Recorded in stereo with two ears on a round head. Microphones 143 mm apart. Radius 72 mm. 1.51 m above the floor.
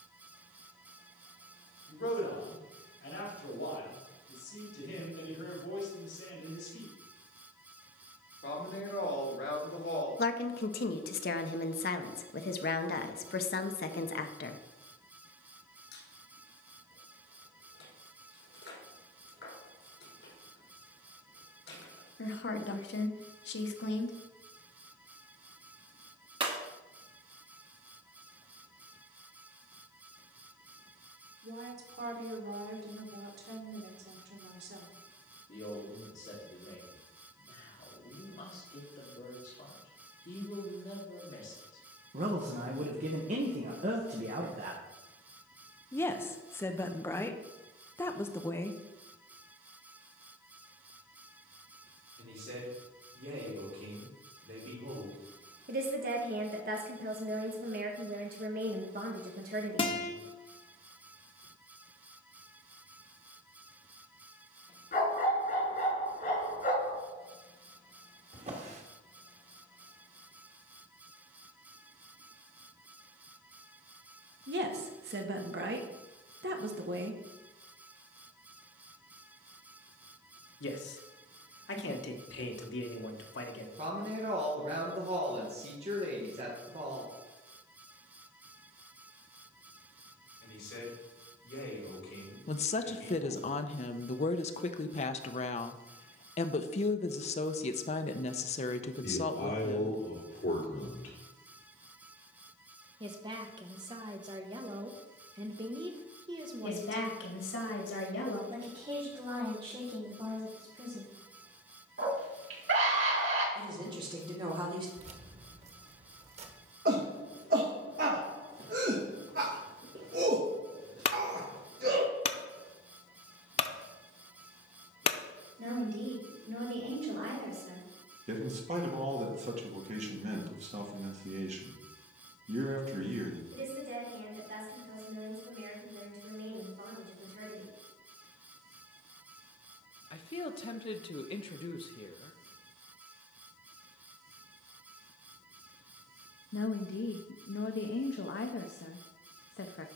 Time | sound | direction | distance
1.9 | a man speaking | 80° left | 4 m
8.4 | a woman speaking | 75° left (ahead or behind) | 2.5 m
10.2 | a woman speaking | 65° left (ahead or behind) | 0.9 m
15.9 | a squeak | 75° left (ahead or behind) | 5 m
22.2 | a woman speaking | 75° left (ahead or behind) | 1.1 m
26.4 | breaking glass | 35° right (ahead or behind) | 1.6 m
31.4 | a woman speaking | 75° right (ahead or behind) | 1.5 m
35.5 | a man speaking | 50° left (ahead or behind) | 3 m
42.1 | a man speaking | 45° right (ahead or behind) | 1.2 m
45.9 | a woman speaking | 15° left (ahead or behind) | 0.9 m
52.2 | a man speaking | 70° right (ahead or behind) | 4.5 m
55.7 | a woman speaking | 55° right (ahead or behind) | 1.3 m
59.8 | a guitar | 30° left (ahead or behind) | 1.3 m
64.9 | a dog barking | 50° left (ahead or behind) | 5.5 m
68.3 | a drawer | 45° right (ahead or behind) | 1.4 m
74.5 | a woman speaking | 70° right (ahead or behind) | 1.5 m
80.6 | a man speaking | 80° left | 1.4 m
83.8 | a woman speaking | 40° right (ahead or behind) | 1.8 m
90.4 | a man speaking | 75° left (ahead or behind) | 4.5 m
92.5 | a woman speaking | 40° left (ahead or behind) | 0.7 m
99.0 | a man speaking | 60° left (ahead or behind) | 5 m
103.0 | a woman speaking | 25° right (ahead or behind) | 1.2 m
106.6 | a woman speaking | 85° left | 2.5 m
108.5 | a woman speaking | 30° right (ahead or behind) | 1.8 m
112.0 | a scream | 90° right | 4 m
113.5 | a woman speaking | 30° right (ahead or behind) | 2.0 m
115.0 | keys jangling | 45° right (ahead or behind) | 1.0 m
116.8 | a shout | 60° right (ahead or behind) | 2 m
121.0 | a clunk | 35° left (ahead or behind) | 0.6 m
125.6 | a woman speaking | 85° right | 4.5 m
128.3 | a man speaking | 45° right (ahead or behind) | 1.7 m
133.5 | a woman speaking | 70° right (ahead or behind) | 5.5 m
140.1 | a man speaking | 35° left (ahead or behind) | 0.7 m
146.5 | a woman speaking | 75° left (ahead or behind) | 0.7 m